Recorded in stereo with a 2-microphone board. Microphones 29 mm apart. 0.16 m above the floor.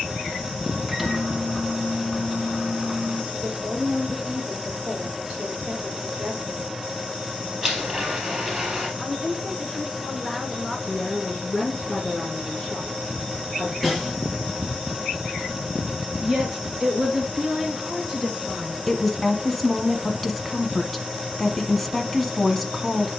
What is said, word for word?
Yeah, grandfather in the shop. Yet it was a feeling hard to define. It was at this moment of discomfort that the inspector's voice called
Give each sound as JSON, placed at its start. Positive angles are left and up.
{"t": 0.9, "sound": "a microwave", "side_deg": -5, "distance_m": 1.1}
{"t": 3.3, "sound": "a woman speaking", "side_deg": -65, "distance_m": 2.5}
{"t": 7.6, "sound": "a blender", "side_deg": -10, "distance_m": 3.0}
{"t": 9.0, "sound": "a woman speaking", "side_deg": 10, "distance_m": 1.6}
{"t": 10.9, "sound": "a woman speaking", "side_deg": 30, "distance_m": 2.5}
{"t": 13.8, "sound": "a snare drum", "side_deg": -5, "distance_m": 3.5}
{"t": 16.2, "sound": "a woman speaking", "side_deg": -15, "distance_m": 2.5}
{"t": 18.9, "sound": "a woman speaking", "side_deg": 5, "distance_m": 1.0}